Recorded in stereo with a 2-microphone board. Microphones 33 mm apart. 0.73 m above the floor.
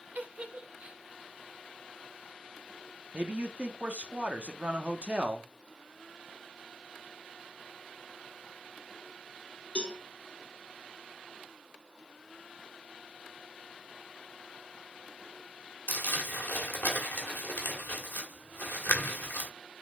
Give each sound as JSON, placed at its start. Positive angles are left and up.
{"t": 0.1, "sound": "a giggle", "side_deg": -40, "distance_m": 1.0}
{"t": 3.1, "sound": "a man speaking", "side_deg": -45, "distance_m": 1.4}
{"t": 9.8, "sound": "a cowbell", "side_deg": 35, "distance_m": 3.5}
{"t": 15.9, "sound": "crumpling", "side_deg": 80, "distance_m": 2.5}